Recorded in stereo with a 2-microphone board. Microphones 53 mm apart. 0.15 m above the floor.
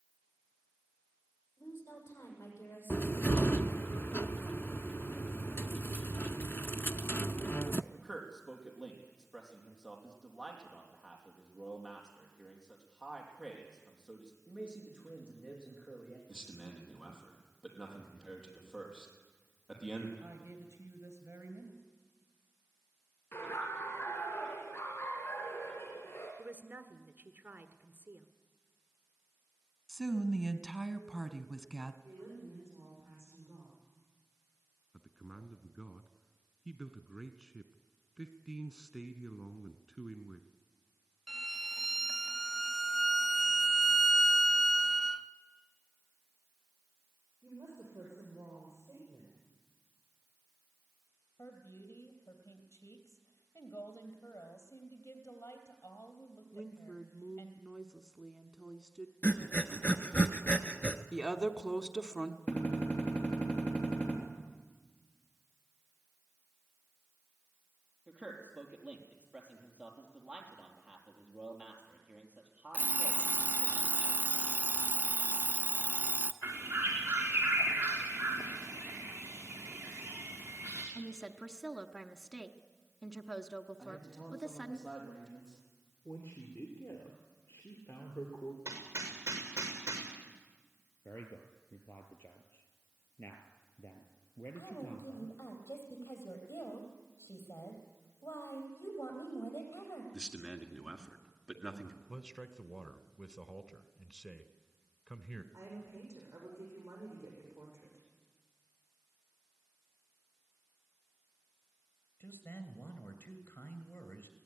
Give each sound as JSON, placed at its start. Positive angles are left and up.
{"t": 1.6, "sound": "a woman speaking", "side_deg": 70, "distance_m": 6.5}
{"t": 2.9, "sound": "a cupboard door", "side_deg": 45, "distance_m": 0.5}
{"t": 7.9, "sound": "a man speaking", "side_deg": 5, "distance_m": 4.5}
{"t": 14.5, "sound": "a man speaking", "side_deg": 20, "distance_m": 7.5}
{"t": 16.3, "sound": "a man speaking", "side_deg": 0, "distance_m": 5.5}
{"t": 20.2, "sound": "a woman speaking", "side_deg": -55, "distance_m": 2.5}
{"t": 23.3, "sound": "laughter", "side_deg": 55, "distance_m": 2.5}
{"t": 26.4, "sound": "a woman speaking", "side_deg": -40, "distance_m": 1.5}
{"t": 29.9, "sound": "a woman speaking", "side_deg": -5, "distance_m": 1.0}
{"t": 32.0, "sound": "a woman speaking", "side_deg": -50, "distance_m": 7.0}
{"t": 34.9, "sound": "a man speaking", "side_deg": -10, "distance_m": 1.3}
{"t": 41.3, "sound": "a violin", "side_deg": 5, "distance_m": 0.7}
{"t": 47.4, "sound": "a woman speaking", "side_deg": -55, "distance_m": 5.0}
{"t": 51.4, "sound": "a woman speaking", "side_deg": 70, "distance_m": 3.0}
{"t": 56.5, "sound": "a woman speaking", "side_deg": -10, "distance_m": 1.0}
{"t": 59.2, "sound": "breathing", "side_deg": 35, "distance_m": 1.0}
{"t": 61.1, "sound": "a woman speaking", "side_deg": -10, "distance_m": 1.1}
{"t": 62.5, "sound": "a gunshot", "side_deg": 30, "distance_m": 3.0}
{"t": 68.1, "sound": "a man speaking", "side_deg": -15, "distance_m": 4.0}
{"t": 72.7, "sound": "an alarm clock", "side_deg": -30, "distance_m": 0.6}
{"t": 76.4, "sound": "a bird", "side_deg": -40, "distance_m": 6.0}
{"t": 81.0, "sound": "a woman speaking", "side_deg": 10, "distance_m": 1.1}
{"t": 83.8, "sound": "a man speaking", "side_deg": 10, "distance_m": 5.0}
{"t": 86.0, "sound": "a man speaking", "side_deg": 65, "distance_m": 2.5}
{"t": 88.7, "sound": "hammering", "side_deg": -55, "distance_m": 6.0}
{"t": 91.0, "sound": "a man speaking", "side_deg": 50, "distance_m": 3.0}
{"t": 94.5, "sound": "a woman speaking", "side_deg": 75, "distance_m": 5.0}
{"t": 100.1, "sound": "a man speaking", "side_deg": -10, "distance_m": 2.0}
{"t": 102.1, "sound": "a man speaking", "side_deg": 15, "distance_m": 1.0}
{"t": 105.5, "sound": "a woman speaking", "side_deg": -50, "distance_m": 8.0}
{"t": 112.2, "sound": "a man speaking", "side_deg": 55, "distance_m": 2.5}